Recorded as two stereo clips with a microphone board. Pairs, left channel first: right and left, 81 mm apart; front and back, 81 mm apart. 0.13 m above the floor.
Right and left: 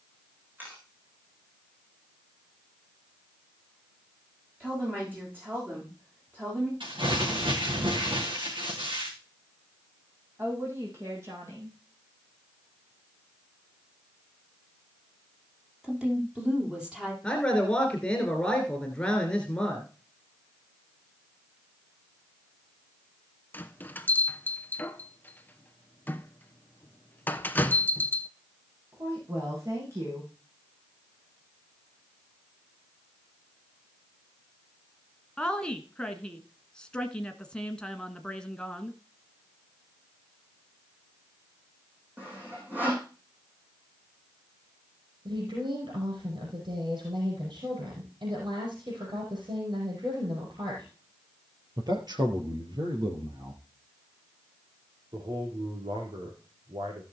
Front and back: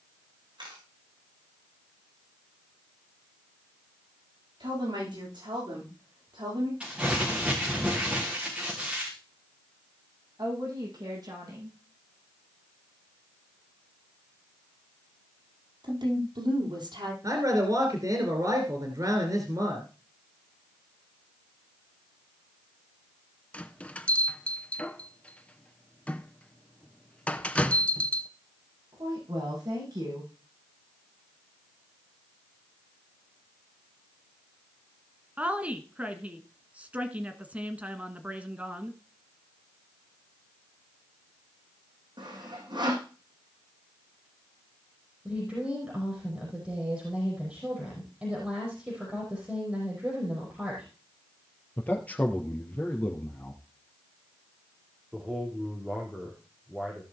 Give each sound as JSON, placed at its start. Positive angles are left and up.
{"t": 0.6, "sound": "a camera shutter", "azimuth_deg": 160, "distance_m": 5.0}
{"t": 4.6, "sound": "a woman speaking", "azimuth_deg": 155, "distance_m": 9.5}
{"t": 6.8, "sound": "crumpling", "azimuth_deg": 105, "distance_m": 4.5}
{"t": 10.4, "sound": "a woman speaking", "azimuth_deg": 145, "distance_m": 6.5}
{"t": 15.8, "sound": "a woman speaking", "azimuth_deg": 170, "distance_m": 4.0}
{"t": 17.2, "sound": "a man speaking", "azimuth_deg": -165, "distance_m": 2.5}
{"t": 23.5, "sound": "a bell", "azimuth_deg": -55, "distance_m": 0.7}
{"t": 28.9, "sound": "a woman speaking", "azimuth_deg": 145, "distance_m": 8.0}
{"t": 35.4, "sound": "a woman speaking", "azimuth_deg": -145, "distance_m": 1.5}
{"t": 42.2, "sound": "sawing", "azimuth_deg": 155, "distance_m": 4.5}
{"t": 45.2, "sound": "a woman speaking", "azimuth_deg": 105, "distance_m": 5.5}
{"t": 51.8, "sound": "a man speaking", "azimuth_deg": 70, "distance_m": 2.5}
{"t": 55.1, "sound": "a man speaking", "azimuth_deg": 95, "distance_m": 4.5}